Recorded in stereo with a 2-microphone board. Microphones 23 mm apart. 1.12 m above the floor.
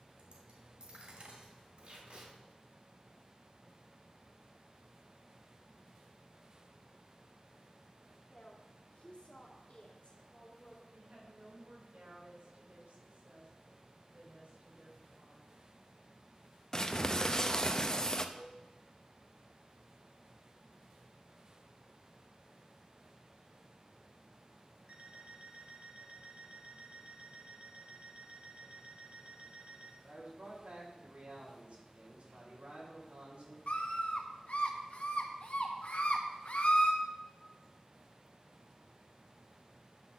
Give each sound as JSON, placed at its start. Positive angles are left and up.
{"t": 0.2, "sound": "a dropped coin", "side_deg": -55, "distance_m": 3.0}
{"t": 1.8, "sound": "tape being pulled", "side_deg": -60, "distance_m": 2.5}
{"t": 8.3, "sound": "a woman speaking", "side_deg": 55, "distance_m": 2.0}
{"t": 10.9, "sound": "a woman speaking", "side_deg": -70, "distance_m": 5.0}
{"t": 16.7, "sound": "crumpling", "side_deg": 25, "distance_m": 0.6}
{"t": 18.4, "sound": "a cowbell", "side_deg": -70, "distance_m": 5.0}
{"t": 24.9, "sound": "an alarm clock", "side_deg": -70, "distance_m": 1.8}
{"t": 30.0, "sound": "a man speaking", "side_deg": -75, "distance_m": 4.0}
{"t": 33.7, "sound": "a scream", "side_deg": 65, "distance_m": 1.5}